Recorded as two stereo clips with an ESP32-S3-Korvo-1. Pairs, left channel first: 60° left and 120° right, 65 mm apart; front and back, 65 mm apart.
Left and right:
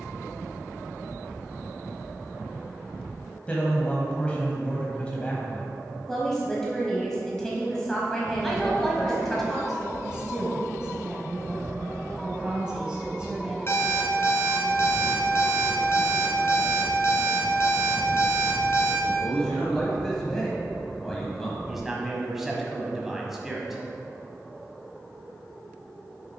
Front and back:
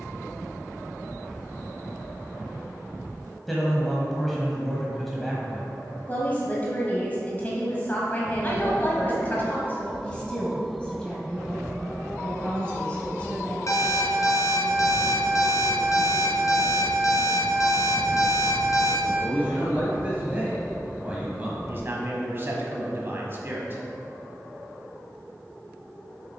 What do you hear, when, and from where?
3.5 s a man speaking: 85° left, 1.0 m
6.1 s a woman speaking: 15° right, 1.0 m
8.4 s a woman speaking: 20° right, 1.3 m
10.0 s a woman speaking: 55° right, 1.1 m
13.7 s an alarm clock: 15° left, 1.4 m
19.1 s a man speaking: 135° left, 1.3 m
21.7 s a man speaking: 160° left, 1.2 m